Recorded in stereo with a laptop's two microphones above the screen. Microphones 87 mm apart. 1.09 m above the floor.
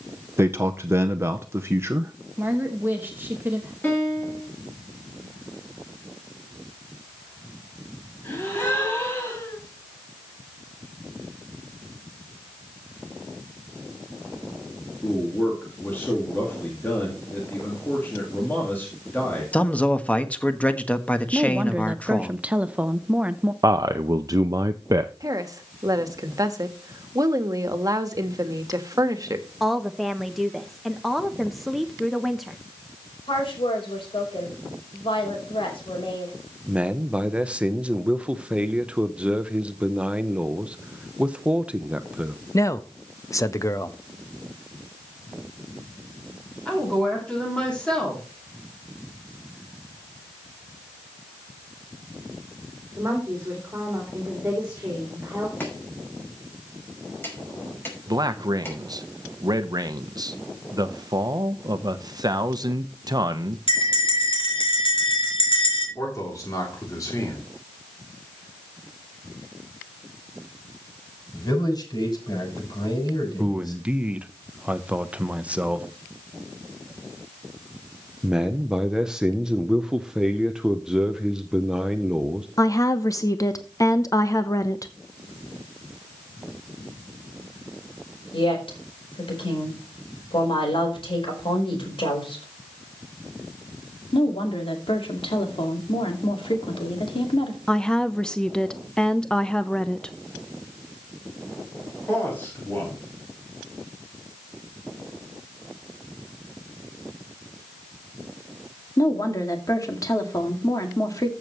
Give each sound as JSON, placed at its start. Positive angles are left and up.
{"t": 0.4, "sound": "a man speaking", "side_deg": -30, "distance_m": 0.8}
{"t": 2.4, "sound": "a woman speaking", "side_deg": -25, "distance_m": 1.1}
{"t": 3.8, "sound": "a piano", "side_deg": 20, "distance_m": 2.5}
{"t": 8.2, "sound": "a gasp", "side_deg": 25, "distance_m": 8.0}
{"t": 15.0, "sound": "a man speaking", "side_deg": 25, "distance_m": 2.0}
{"t": 19.5, "sound": "a man speaking", "side_deg": 15, "distance_m": 1.3}
{"t": 21.3, "sound": "a woman speaking", "side_deg": -15, "distance_m": 0.9}
{"t": 23.6, "sound": "a man speaking", "side_deg": -40, "distance_m": 0.5}
{"t": 25.2, "sound": "a woman speaking", "side_deg": -40, "distance_m": 1.5}
{"t": 29.6, "sound": "a woman speaking", "side_deg": 0, "distance_m": 0.9}
{"t": 33.3, "sound": "a woman speaking", "side_deg": 85, "distance_m": 4.5}
{"t": 36.7, "sound": "a man speaking", "side_deg": -15, "distance_m": 0.9}
{"t": 42.5, "sound": "a man speaking", "side_deg": 35, "distance_m": 0.9}
{"t": 46.6, "sound": "a woman speaking", "side_deg": 10, "distance_m": 3.0}
{"t": 53.0, "sound": "a woman speaking", "side_deg": -25, "distance_m": 3.0}
{"t": 55.6, "sound": "chopping", "side_deg": 25, "distance_m": 5.5}
{"t": 58.1, "sound": "a man speaking", "side_deg": -45, "distance_m": 0.9}
{"t": 63.7, "sound": "a bell", "side_deg": 75, "distance_m": 4.0}
{"t": 66.0, "sound": "a man speaking", "side_deg": 40, "distance_m": 3.0}
{"t": 71.3, "sound": "a man speaking", "side_deg": 50, "distance_m": 7.5}
{"t": 73.4, "sound": "a man speaking", "side_deg": -15, "distance_m": 1.0}
{"t": 78.2, "sound": "a man speaking", "side_deg": -5, "distance_m": 0.7}
{"t": 82.6, "sound": "a woman speaking", "side_deg": 40, "distance_m": 0.7}
{"t": 88.3, "sound": "a woman speaking", "side_deg": 80, "distance_m": 4.5}
{"t": 94.1, "sound": "a woman speaking", "side_deg": 85, "distance_m": 2.5}
{"t": 97.7, "sound": "a woman speaking", "side_deg": 10, "distance_m": 0.5}
{"t": 102.1, "sound": "a man speaking", "side_deg": 25, "distance_m": 5.5}
{"t": 109.0, "sound": "a woman speaking", "side_deg": 40, "distance_m": 2.5}